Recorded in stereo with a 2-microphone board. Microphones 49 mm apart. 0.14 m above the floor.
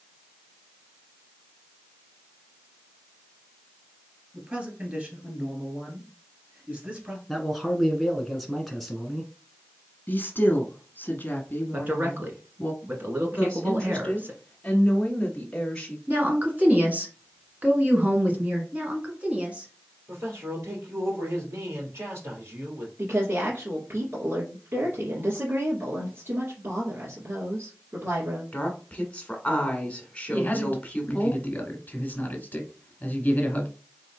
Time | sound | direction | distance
4.3 | a man speaking | 30° right (ahead or behind) | 2.5 m
7.3 | a man speaking | centre (ahead or behind) | 1.4 m
10.1 | a woman speaking | 40° left (ahead or behind) | 1.3 m
11.7 | a man speaking | 45° right (ahead or behind) | 1.4 m
13.3 | a woman speaking | 20° left (ahead or behind) | 1.1 m
16.1 | a woman speaking | 35° right (ahead or behind) | 1.6 m
18.7 | a woman speaking | 25° right (ahead or behind) | 1.3 m
20.1 | a man speaking | 60° right (ahead or behind) | 3 m
23.0 | a woman speaking | 50° right (ahead or behind) | 2 m
28.5 | a woman speaking | 25° left (ahead or behind) | 1.5 m
30.3 | a man speaking | 35° left (ahead or behind) | 1.5 m